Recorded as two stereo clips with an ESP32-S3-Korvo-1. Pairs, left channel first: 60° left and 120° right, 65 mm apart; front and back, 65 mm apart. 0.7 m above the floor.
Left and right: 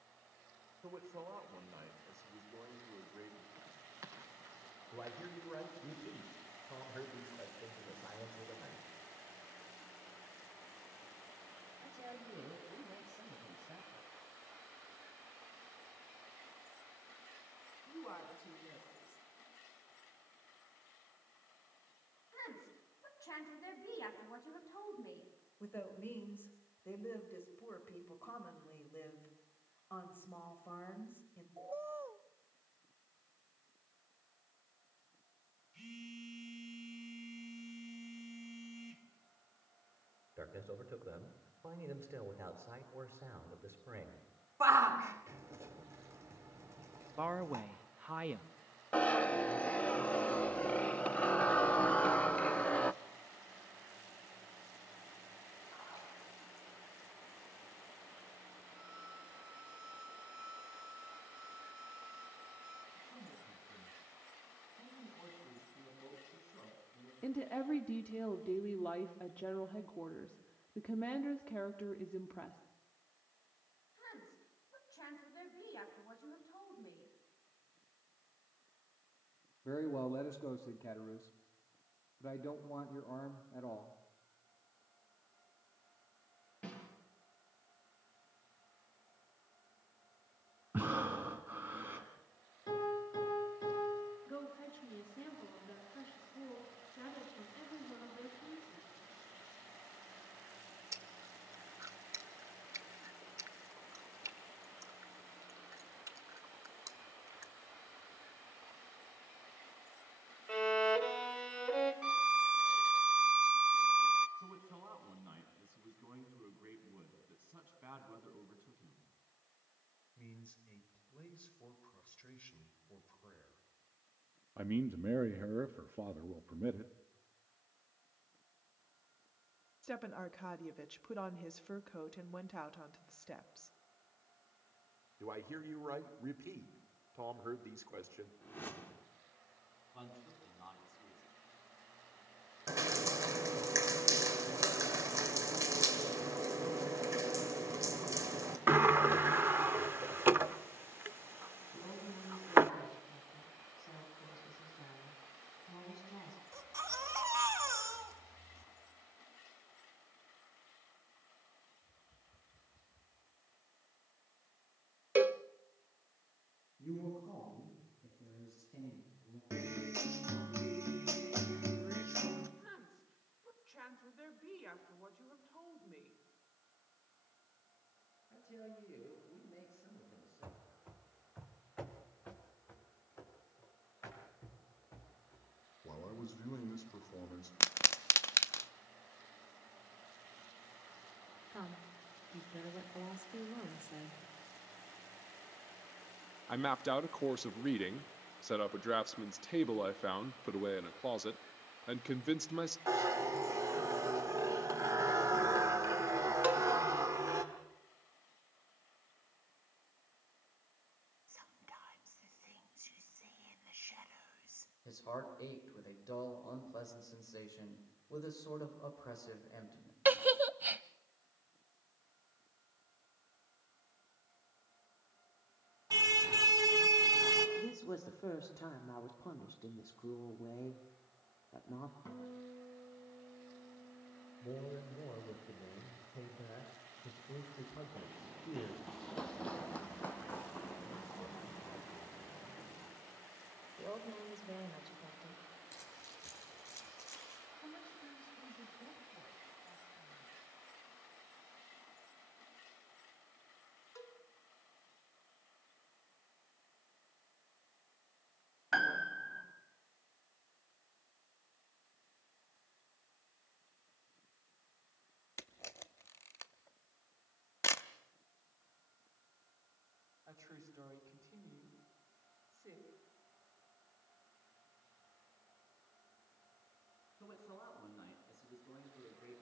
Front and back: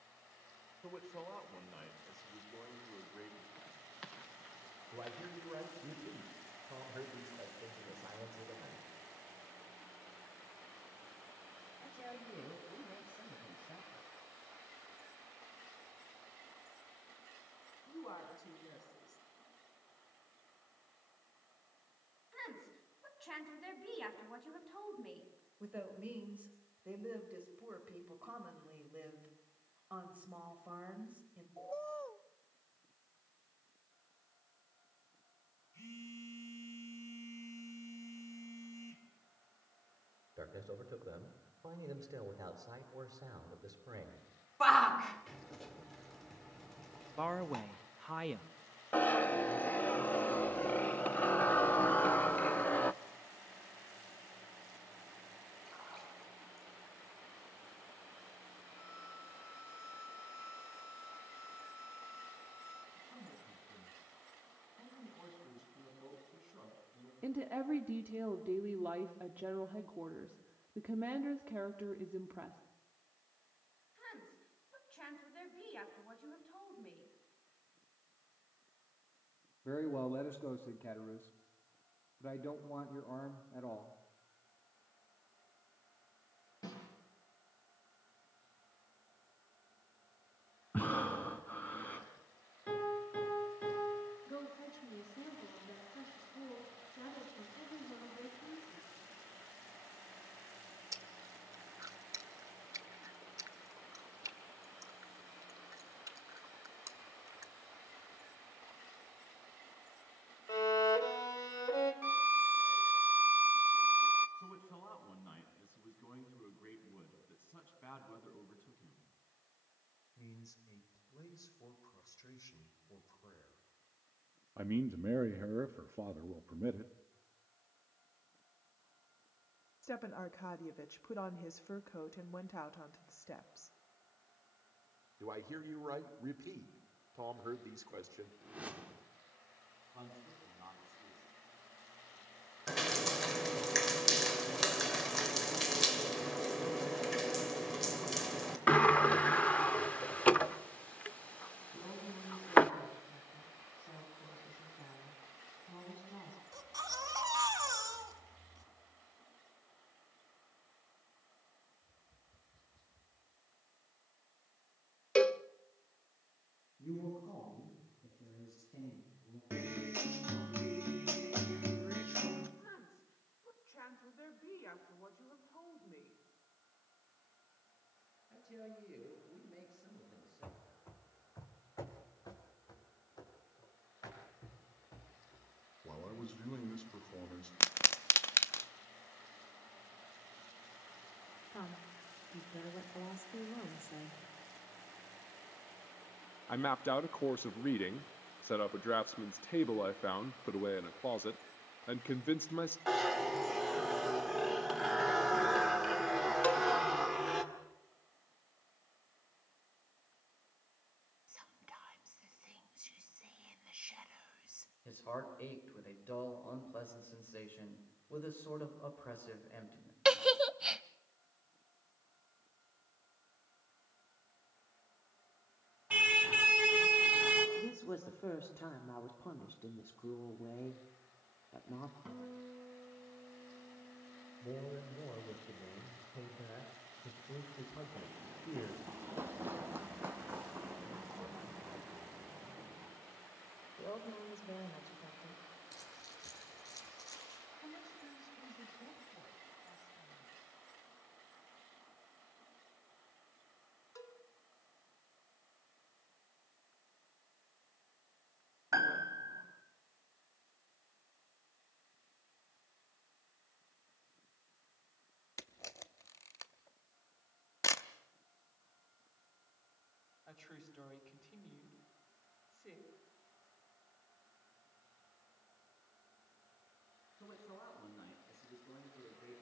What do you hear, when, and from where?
0.8 s a man speaking: 85° right, 3 m
3.5 s footsteps: 70° right, 3.5 m; by 5.3 s 85° right, 4 m
4.9 s a man speaking: 135° left, 3.5 m
11.8 s a woman speaking: 70° right, 3.5 m
17.9 s a woman speaking: 5° left, 5 m
22.3 s a woman speaking: 90° left, 4.5 m
25.6 s a woman speaking: 115° left, 3.5 m
31.6 s a bird: 70° right, 0.6 m
35.7 s a phone buzzing: 35° right, 3 m
40.4 s a man speaking: 175° right, 2.5 m
44.6 s a shout: 85° right, 2.5 m
47.2 s a man speaking: 100° right, 0.7 m
48.9 s a zipper: 15° left, 0.5 m
55.7 s a splash: 85° left, 5 m
58.7 s a violin: 45° right, 3.5 m
63.0 s a man speaking: 100° left, 6.5 m
67.2 s a woman speaking: 125° left, 1.1 m
74.0 s a woman speaking: 75° left, 4.5 m
79.7 s a man speaking: 45° left, 1.2 m
86.6 s a snare drum: 5° right, 7 m
90.7 s breathing: 60° right, 2.5 m
92.7 s a piano: 65° left, 5 m
94.3 s a woman speaking: straight ahead, 7.5 m
100.9 s chewing: 155° right, 1.7 m
106.9 s chewing: 140° right, 0.9 m
110.5 s a violin: 15° right, 1.6 m
112.0 s a violin: straight behind, 0.6 m
114.4 s a man speaking: 60° right, 4.5 m
120.2 s a man speaking: 10° right, 3.5 m
124.6 s a man speaking: 160° right, 0.7 m
129.8 s a woman speaking: 20° right, 0.8 m
135.2 s a man speaking: 160° right, 1.6 m
138.4 s a whoosh: 115° left, 1.4 m
139.9 s a man speaking: 140° left, 5.5 m
142.7 s dripping: 85° right, 2.5 m
148.7 s a sliding door: 70° right, 0.6 m
151.7 s a woman speaking: 60° left, 6 m
156.5 s a baby crying: 165° right, 2.5 m
161.8 s tapping: 85° left, 5.5 m
165.2 s a cowbell: 70° right, 0.5 m
166.8 s a man speaking: 20° left, 9.5 m
169.5 s a guitar: 140° right, 1.6 m
172.6 s a woman speaking: 35° right, 3.5 m
178.3 s a woman speaking: 100° left, 9.5 m
180.4 s running footsteps: 65° right, 2 m; by 185.5 s 20° left, 7.5 m
185.8 s a man speaking: 75° left, 2.5 m
187.6 s a pop: 30° left, 0.6 m
191.5 s a woman speaking: 50° right, 2 m
196.5 s a man speaking: 40° right, 0.6 m
202.9 s a zipper: 95° right, 2.0 m
206.4 s a cowbell: 65° right, 0.9 m
211.3 s whispering: 120° right, 0.9 m
214.8 s a man speaking: 55° left, 3.5 m
220.1 s a giggle: 115° right, 0.5 m
225.9 s a car horn: 110° right, 3 m
227.6 s a woman speaking: 45° left, 1.5 m
232.1 s a guitar: 100° left, 5.5 m
234.4 s a man speaking: 55° left, 2.5 m
238.0 s running footsteps: 145° right, 0.8 m; by 242.9 s 110° left, 4.5 m
243.8 s a woman speaking: 35° right, 3 m
245.7 s keys jangling: 15° left, 7 m
247.6 s a woman speaking: 10° right, 4.5 m
253.9 s a cowbell: 25° left, 1.8 m
258.7 s a piano: 150° left, 4.5 m
265.4 s a camera shutter: 20° left, 0.7 m
270.3 s a woman speaking: 90° right, 4 m
277.2 s a man speaking: 25° left, 7.5 m